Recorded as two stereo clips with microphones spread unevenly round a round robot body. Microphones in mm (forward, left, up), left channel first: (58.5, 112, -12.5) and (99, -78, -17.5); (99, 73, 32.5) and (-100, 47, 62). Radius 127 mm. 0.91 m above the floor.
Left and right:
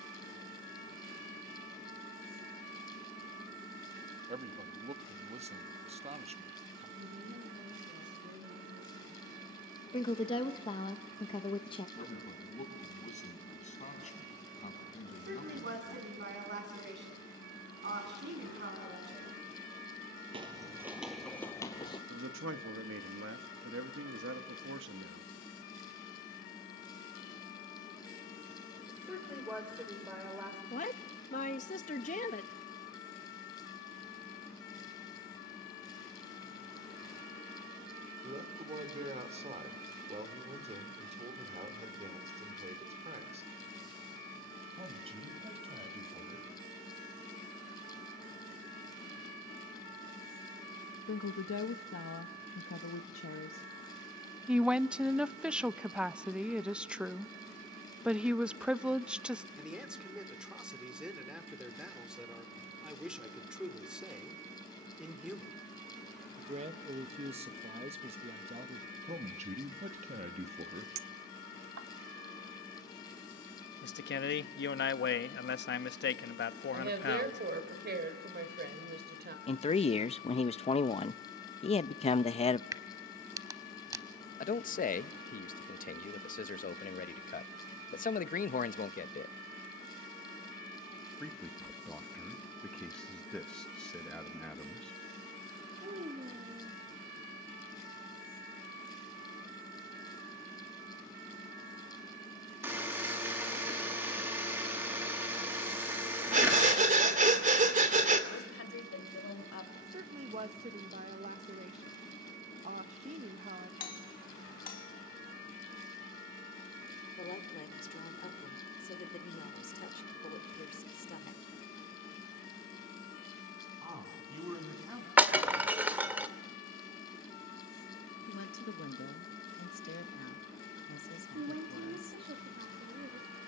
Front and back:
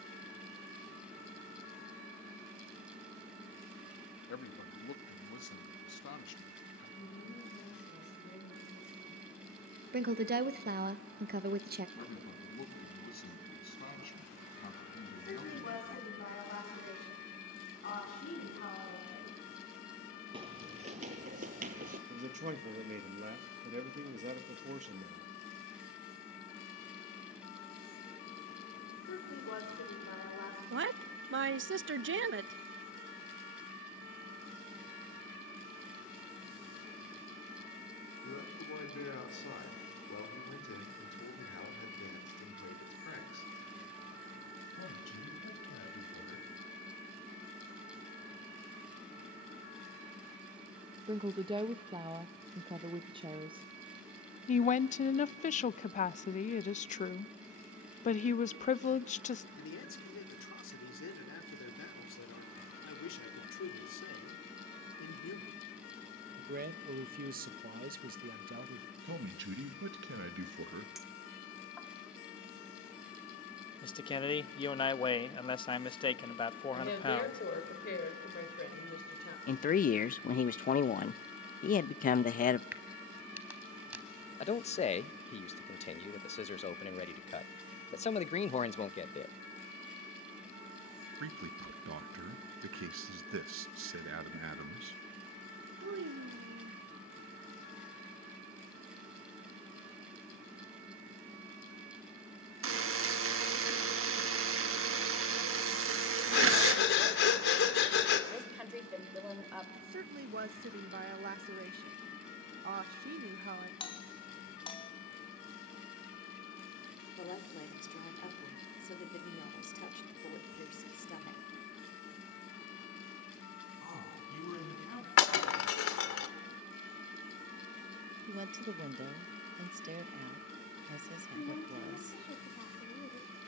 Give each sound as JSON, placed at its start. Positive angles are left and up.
{"t": 4.3, "sound": "a man speaking", "azimuth_deg": -20, "distance_m": 0.9}
{"t": 7.0, "sound": "a woman speaking", "azimuth_deg": -55, "distance_m": 9.5}
{"t": 9.9, "sound": "a woman speaking", "azimuth_deg": 160, "distance_m": 0.8}
{"t": 12.0, "sound": "a man speaking", "azimuth_deg": 50, "distance_m": 7.0}
{"t": 15.1, "sound": "a woman speaking", "azimuth_deg": -50, "distance_m": 7.5}
{"t": 20.3, "sound": "footsteps", "azimuth_deg": -130, "distance_m": 1.1}
{"t": 22.1, "sound": "a man speaking", "azimuth_deg": -115, "distance_m": 0.9}
{"t": 28.9, "sound": "a woman speaking", "azimuth_deg": 5, "distance_m": 4.0}
{"t": 30.7, "sound": "a woman speaking", "azimuth_deg": 160, "distance_m": 0.6}
{"t": 38.2, "sound": "a man speaking", "azimuth_deg": -25, "distance_m": 3.5}
{"t": 44.7, "sound": "a man speaking", "azimuth_deg": -20, "distance_m": 5.0}
{"t": 51.1, "sound": "a woman speaking", "azimuth_deg": 120, "distance_m": 0.7}
{"t": 54.5, "sound": "a woman speaking", "azimuth_deg": 5, "distance_m": 0.6}
{"t": 59.6, "sound": "a man speaking", "azimuth_deg": 5, "distance_m": 2.5}
{"t": 66.4, "sound": "a man speaking", "azimuth_deg": -130, "distance_m": 0.8}
{"t": 69.0, "sound": "a man speaking", "azimuth_deg": -140, "distance_m": 1.2}
{"t": 71.0, "sound": "a clink", "azimuth_deg": -85, "distance_m": 0.8}
{"t": 73.8, "sound": "a man speaking", "azimuth_deg": 70, "distance_m": 0.9}
{"t": 76.7, "sound": "a woman speaking", "azimuth_deg": -45, "distance_m": 4.0}
{"t": 79.5, "sound": "a man speaking", "azimuth_deg": 45, "distance_m": 0.6}
{"t": 82.7, "sound": "a crack", "azimuth_deg": -125, "distance_m": 0.8}
{"t": 84.4, "sound": "a man speaking", "azimuth_deg": 60, "distance_m": 0.7}
{"t": 91.2, "sound": "a man speaking", "azimuth_deg": -170, "distance_m": 0.5}
{"t": 95.8, "sound": "a child speaking", "azimuth_deg": -140, "distance_m": 0.7}
{"t": 102.6, "sound": "a buzzer", "azimuth_deg": -160, "distance_m": 1.9}
{"t": 106.3, "sound": "breathing", "azimuth_deg": -30, "distance_m": 3.0}
{"t": 108.3, "sound": "a woman speaking", "azimuth_deg": 105, "distance_m": 3.5}
{"t": 109.7, "sound": "a woman speaking", "azimuth_deg": -130, "distance_m": 0.6}
{"t": 113.8, "sound": "a doorbell", "azimuth_deg": 65, "distance_m": 2.0}
{"t": 117.2, "sound": "a woman speaking", "azimuth_deg": 55, "distance_m": 2.5}
{"t": 123.8, "sound": "a man speaking", "azimuth_deg": -10, "distance_m": 8.0}
{"t": 125.2, "sound": "breaking glass", "azimuth_deg": 5, "distance_m": 1.9}
{"t": 128.3, "sound": "a woman speaking", "azimuth_deg": 130, "distance_m": 0.7}
{"t": 131.3, "sound": "a woman speaking", "azimuth_deg": -50, "distance_m": 1.8}